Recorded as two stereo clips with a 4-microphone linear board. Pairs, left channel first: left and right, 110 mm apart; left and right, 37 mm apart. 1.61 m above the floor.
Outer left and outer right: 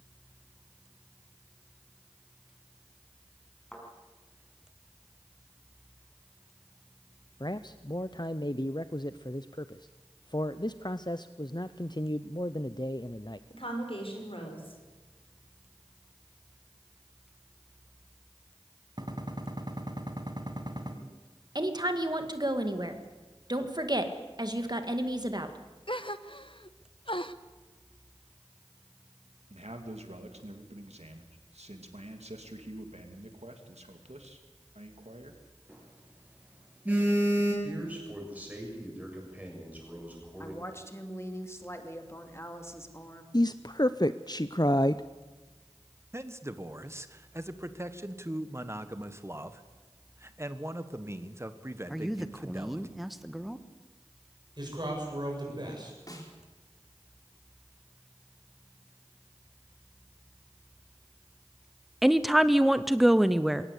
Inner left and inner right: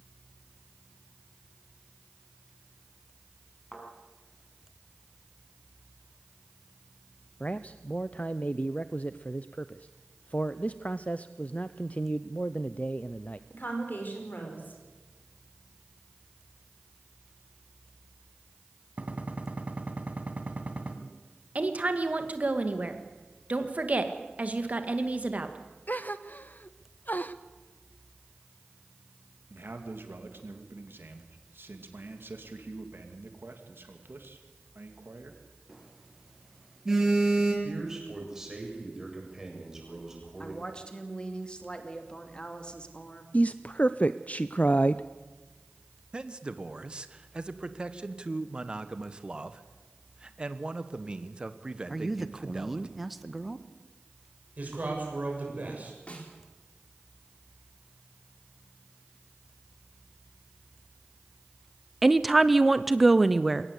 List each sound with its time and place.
3.7 s a thud: 5° left (ahead or behind), 6 m
7.4 s a man speaking: 40° left (ahead or behind), 0.5 m
13.5 s a woman speaking: 55° left (ahead or behind), 5.5 m
19.0 s a gunshot: 40° right (ahead or behind), 2.5 m
21.6 s a woman speaking: 40° right (ahead or behind), 2 m
25.9 s a gasp: 50° left (ahead or behind), 0.8 m
29.5 s a man speaking: 80° right, 3 m
35.7 s a phone buzzing: 15° right (ahead or behind), 6.5 m
37.6 s a man speaking: 15° right (ahead or behind), 7.5 m
40.4 s a woman speaking: 25° left (ahead or behind), 2.5 m
43.3 s a woman speaking: 40° left (ahead or behind), 0.5 m
46.1 s a man speaking: 25° right (ahead or behind), 1.3 m
51.9 s a man speaking: centre (ahead or behind), 1.2 m
54.6 s a man speaking: 40° right (ahead or behind), 7 m
56.1 s a snare drum: 35° left (ahead or behind), 3.5 m
62.0 s a woman speaking: centre (ahead or behind), 0.7 m